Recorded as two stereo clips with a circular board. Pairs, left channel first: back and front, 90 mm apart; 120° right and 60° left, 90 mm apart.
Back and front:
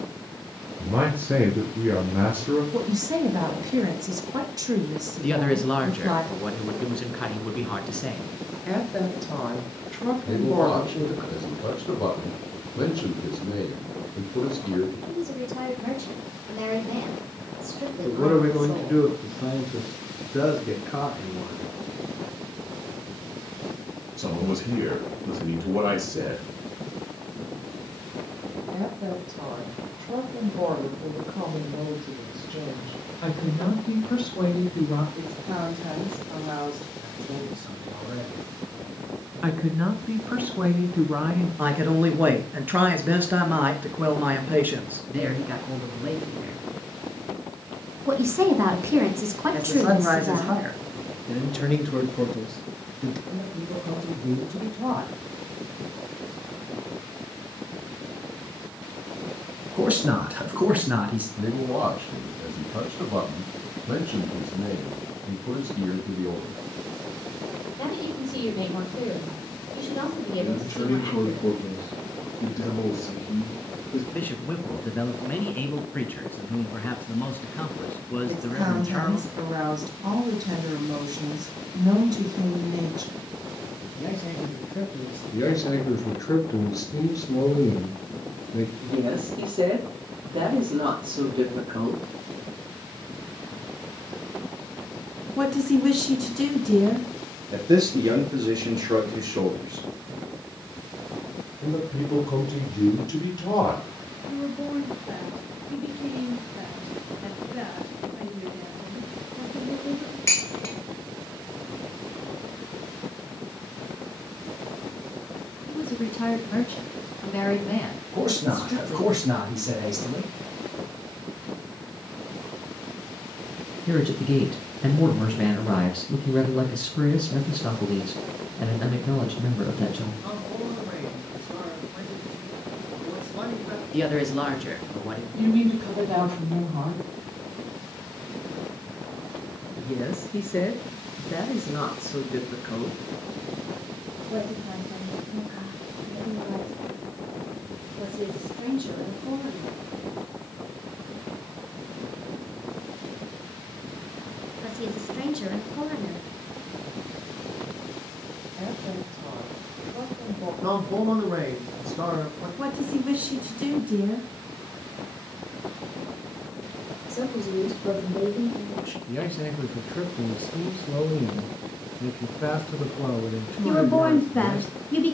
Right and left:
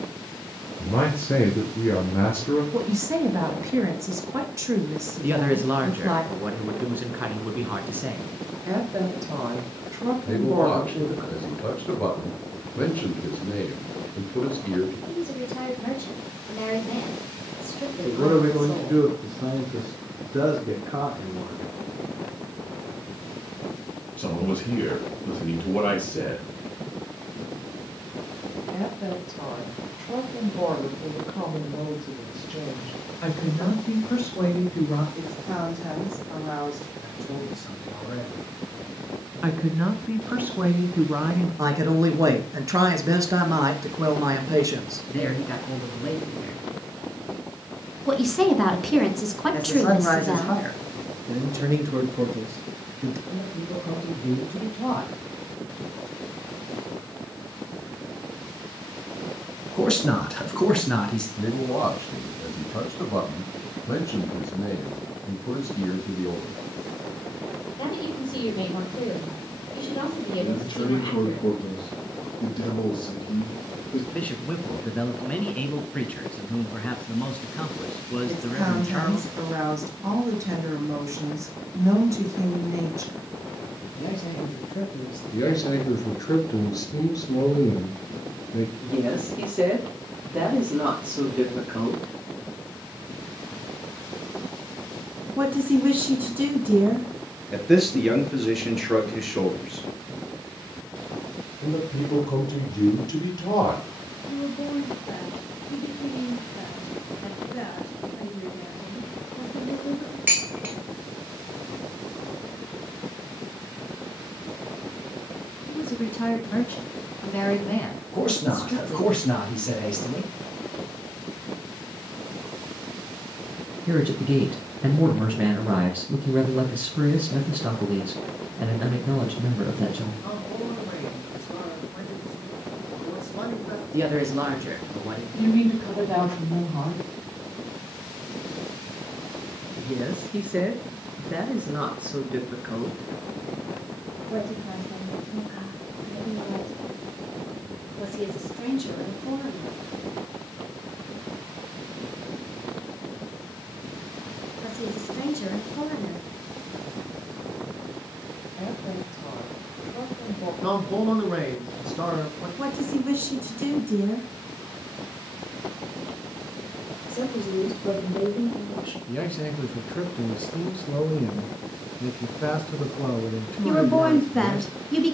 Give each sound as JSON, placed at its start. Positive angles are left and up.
{"t": 0.8, "sound": "a man speaking", "azimuth_deg": -65, "distance_m": 1.5}
{"t": 2.7, "sound": "a woman speaking", "azimuth_deg": 20, "distance_m": 1.6}
{"t": 5.2, "sound": "a man speaking", "azimuth_deg": 105, "distance_m": 1.3}
{"t": 8.7, "sound": "a woman speaking", "azimuth_deg": 95, "distance_m": 1.7}
{"t": 10.2, "sound": "a man speaking", "azimuth_deg": 170, "distance_m": 2.0}
{"t": 15.1, "sound": "a woman speaking", "azimuth_deg": -55, "distance_m": 4.5}
{"t": 18.0, "sound": "a man speaking", "azimuth_deg": 85, "distance_m": 1.8}
{"t": 24.2, "sound": "a man speaking", "azimuth_deg": -50, "distance_m": 3.0}
{"t": 28.7, "sound": "a woman speaking", "azimuth_deg": -20, "distance_m": 3.5}
{"t": 33.2, "sound": "a woman speaking", "azimuth_deg": -175, "distance_m": 2.5}
{"t": 35.1, "sound": "a woman speaking", "azimuth_deg": -15, "distance_m": 4.5}
{"t": 37.0, "sound": "a man speaking", "azimuth_deg": -30, "distance_m": 4.5}
{"t": 39.4, "sound": "a woman speaking", "azimuth_deg": 35, "distance_m": 1.1}
{"t": 41.6, "sound": "a man speaking", "azimuth_deg": 55, "distance_m": 1.3}
{"t": 45.1, "sound": "a man speaking", "azimuth_deg": -60, "distance_m": 1.7}
{"t": 48.1, "sound": "a woman speaking", "azimuth_deg": -30, "distance_m": 1.4}
{"t": 49.5, "sound": "a man speaking", "azimuth_deg": -60, "distance_m": 1.5}
{"t": 51.3, "sound": "a man speaking", "azimuth_deg": 100, "distance_m": 1.6}
{"t": 53.3, "sound": "a man speaking", "azimuth_deg": -55, "distance_m": 3.0}
{"t": 59.7, "sound": "a man speaking", "azimuth_deg": -50, "distance_m": 1.1}
{"t": 61.4, "sound": "a man speaking", "azimuth_deg": -65, "distance_m": 4.0}
{"t": 67.8, "sound": "a woman speaking", "azimuth_deg": -140, "distance_m": 3.5}
{"t": 70.4, "sound": "a man speaking", "azimuth_deg": -135, "distance_m": 2.5}
{"t": 74.1, "sound": "a man speaking", "azimuth_deg": -165, "distance_m": 1.1}
{"t": 78.3, "sound": "a woman speaking", "azimuth_deg": 20, "distance_m": 1.8}
{"t": 84.0, "sound": "a man speaking", "azimuth_deg": -120, "distance_m": 2.0}
{"t": 85.3, "sound": "a man speaking", "azimuth_deg": -150, "distance_m": 2.0}
{"t": 88.8, "sound": "a woman speaking", "azimuth_deg": -15, "distance_m": 3.5}
{"t": 95.4, "sound": "a woman speaking", "azimuth_deg": 95, "distance_m": 1.2}
{"t": 97.5, "sound": "a man speaking", "azimuth_deg": -30, "distance_m": 2.5}
{"t": 101.6, "sound": "a man speaking", "azimuth_deg": -150, "distance_m": 3.5}
{"t": 104.3, "sound": "a woman speaking", "azimuth_deg": -65, "distance_m": 2.5}
{"t": 110.3, "sound": "dishes clattering", "azimuth_deg": 125, "distance_m": 1.7}
{"t": 115.7, "sound": "a woman speaking", "azimuth_deg": -150, "distance_m": 1.2}
{"t": 118.1, "sound": "a man speaking", "azimuth_deg": -40, "distance_m": 3.0}
{"t": 123.9, "sound": "a man speaking", "azimuth_deg": 110, "distance_m": 1.4}
{"t": 130.2, "sound": "a man speaking", "azimuth_deg": -70, "distance_m": 2.5}
{"t": 133.9, "sound": "a man speaking", "azimuth_deg": 90, "distance_m": 1.8}
{"t": 135.3, "sound": "a woman speaking", "azimuth_deg": -5, "distance_m": 4.5}
{"t": 139.8, "sound": "a woman speaking", "azimuth_deg": 125, "distance_m": 1.6}
{"t": 144.3, "sound": "a woman speaking", "azimuth_deg": -30, "distance_m": 4.0}
{"t": 148.0, "sound": "a woman speaking", "azimuth_deg": -30, "distance_m": 4.5}
{"t": 154.6, "sound": "a woman speaking", "azimuth_deg": -75, "distance_m": 1.5}
{"t": 158.6, "sound": "a woman speaking", "azimuth_deg": -60, "distance_m": 4.5}
{"t": 160.6, "sound": "a man speaking", "azimuth_deg": -10, "distance_m": 1.9}
{"t": 162.6, "sound": "a woman speaking", "azimuth_deg": 50, "distance_m": 1.5}
{"t": 167.1, "sound": "a woman speaking", "azimuth_deg": -130, "distance_m": 3.0}
{"t": 169.1, "sound": "a man speaking", "azimuth_deg": -155, "distance_m": 1.1}
{"t": 173.7, "sound": "a woman speaking", "azimuth_deg": 160, "distance_m": 1.1}